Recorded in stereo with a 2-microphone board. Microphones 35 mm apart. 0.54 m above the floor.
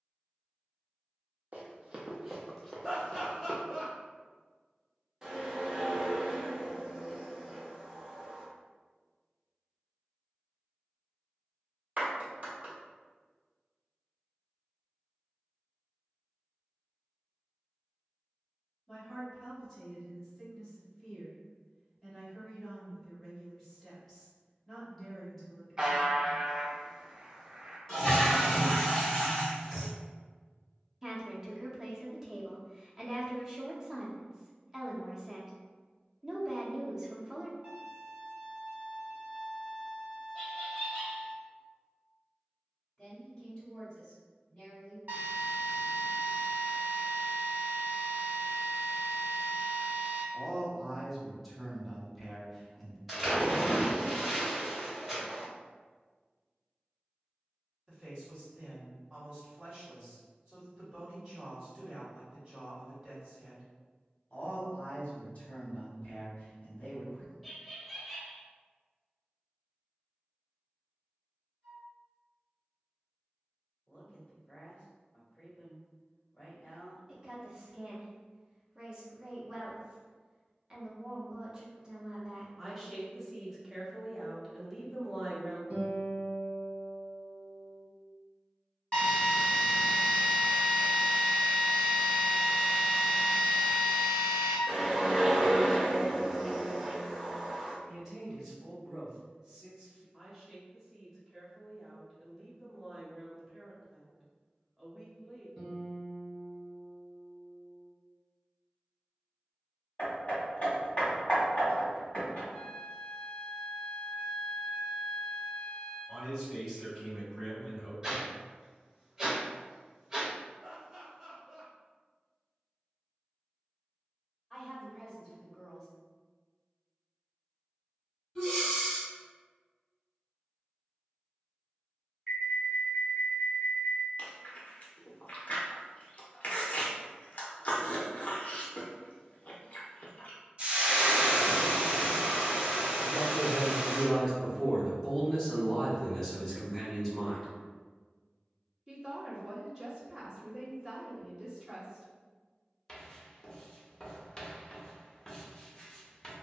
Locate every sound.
1.5 s running footsteps: 50° right (ahead or behind), 0.8 m; by 3.6 s 40° left (ahead or behind), 1.0 m
2.8 s laughter: 15° right (ahead or behind), 1.2 m
5.2 s a whoosh: 15° right (ahead or behind), 0.7 m
12.0 s a clap: 50° right (ahead or behind), 1.1 m
18.9 s a woman speaking: 5° left (ahead or behind), 1.4 m
25.8 s a buzzer: 20° right (ahead or behind), 0.6 m
27.9 s a toilet flushing: 15° left (ahead or behind), 1.0 m
31.0 s a woman speaking: 15° right (ahead or behind), 0.6 m
37.6 s a violin: 35° right (ahead or behind), 1.0 m
40.4 s laughter: 15° left (ahead or behind), 1.7 m
43.0 s a woman speaking: 20° left (ahead or behind), 1.7 m
45.1 s a drill: 50° right (ahead or behind), 1.6 m
50.3 s a man speaking: centre (ahead or behind), 0.6 m
53.1 s a splash: centre (ahead or behind), 2.0 m
57.9 s a man speaking: 25° right (ahead or behind), 1.6 m
64.3 s a man speaking: 45° left (ahead or behind), 1.4 m
67.4 s laughter: 5° left (ahead or behind), 0.6 m
71.6 s a flute: centre (ahead or behind), 1.7 m
73.9 s a man speaking: 25° left (ahead or behind), 1.4 m
77.1 s a woman speaking: 20° right (ahead or behind), 0.7 m
82.6 s a woman speaking: centre (ahead or behind), 0.8 m
85.7 s a guitar: 35° right (ahead or behind), 1.2 m
88.9 s a drill: 35° left (ahead or behind), 1.2 m
94.7 s a whoosh: 15° right (ahead or behind), 0.7 m
97.9 s a man speaking: 10° right (ahead or behind), 1.7 m
100.1 s a woman speaking: 10° right (ahead or behind), 1.2 m
105.6 s a guitar: 5° left (ahead or behind), 1.7 m
110.0 s hammering: 40° left (ahead or behind), 1.4 m
112.5 s a flute: 20° left (ahead or behind), 1.7 m
116.1 s a man speaking: 5° right (ahead or behind), 1.8 m
118.0 s a whoosh: 20° right (ahead or behind), 0.7 m
120.6 s laughter: 15° right (ahead or behind), 0.8 m
124.5 s a woman speaking: 5° left (ahead or behind), 1.8 m
128.3 s breathing: 5° left (ahead or behind), 1.7 m
132.3 s an alarm: 10° left (ahead or behind), 0.9 m
134.2 s chewing: 45° left (ahead or behind), 0.6 m
140.6 s frying: 35° right (ahead or behind), 0.8 m
143.0 s a man speaking: 15° left (ahead or behind), 1.2 m
148.9 s a woman speaking: 15° right (ahead or behind), 1.1 m
152.9 s writing: 25° left (ahead or behind), 0.7 m